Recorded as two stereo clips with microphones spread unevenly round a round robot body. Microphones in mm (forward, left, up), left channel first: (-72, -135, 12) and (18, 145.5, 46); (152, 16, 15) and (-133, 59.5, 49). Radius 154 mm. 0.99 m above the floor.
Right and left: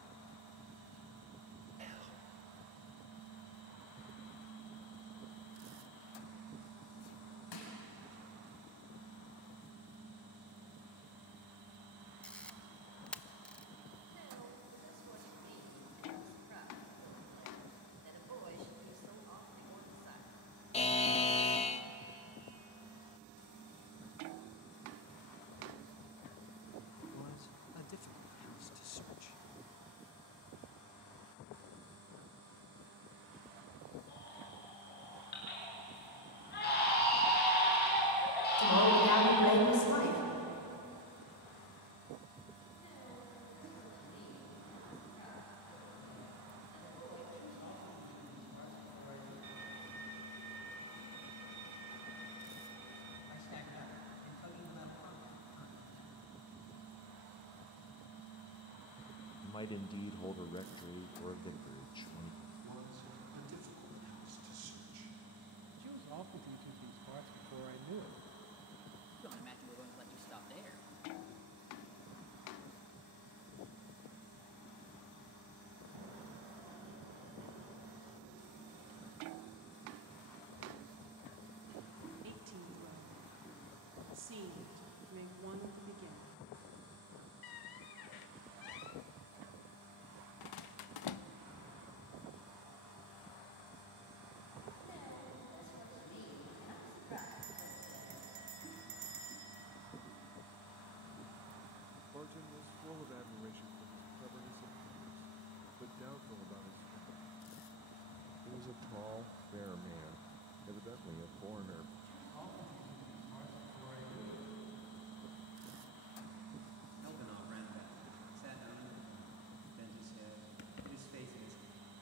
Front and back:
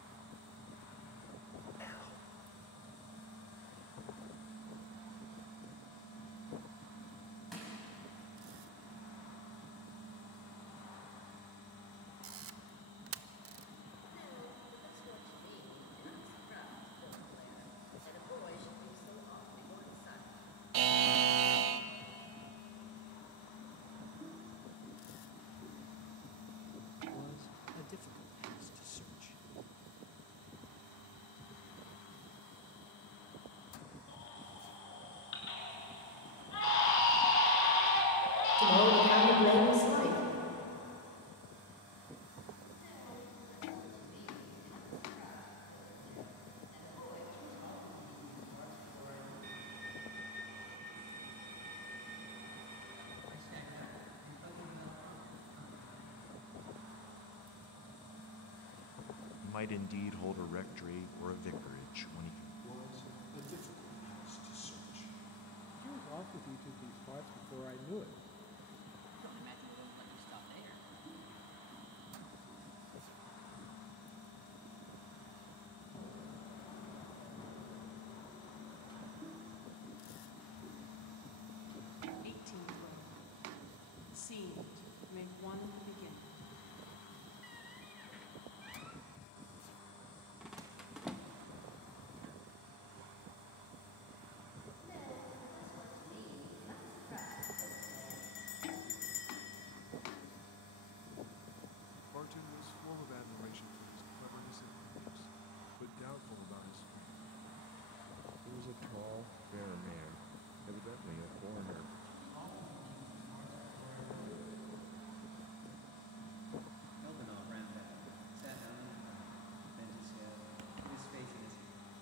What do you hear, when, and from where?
1.8 s whispering: 35° left, 0.6 m
7.5 s crushing: 100° right, 6.5 m
12.2 s a camera shutter: 175° left, 0.8 m
14.1 s a woman speaking: 45° left, 3.5 m
20.7 s a buzzer: straight behind, 0.8 m
27.1 s a man speaking: 75° right, 0.8 m
34.1 s a baby crying: 45° right, 5 m
38.6 s a woman speaking: 75° right, 4.5 m
42.8 s a woman speaking: 35° right, 7 m
47.3 s a man speaking: 60° right, 6 m
49.4 s a violin: 115° left, 3 m
53.3 s a man speaking: 135° right, 4 m
59.4 s a man speaking: 35° right, 0.6 m
62.6 s a man speaking: 60° left, 4 m
65.8 s a man speaking: 70° left, 1.0 m
69.2 s a man speaking: 170° left, 2 m
75.9 s a sliding door: 65° left, 6 m
82.2 s a woman speaking: 20° left, 1.9 m
87.4 s a squeak: 100° right, 0.6 m
90.6 s crushing: 110° right, 1.3 m
94.8 s a woman speaking: 95° right, 5.5 m
97.2 s a bell: 35° left, 3 m
102.1 s a man speaking: 15° right, 0.8 m
108.5 s a man speaking: 150° left, 0.5 m
112.0 s a man speaking: 170° left, 7.5 m
117.0 s a man speaking: 115° left, 2 m
120.6 s keys jangling: 160° right, 1.1 m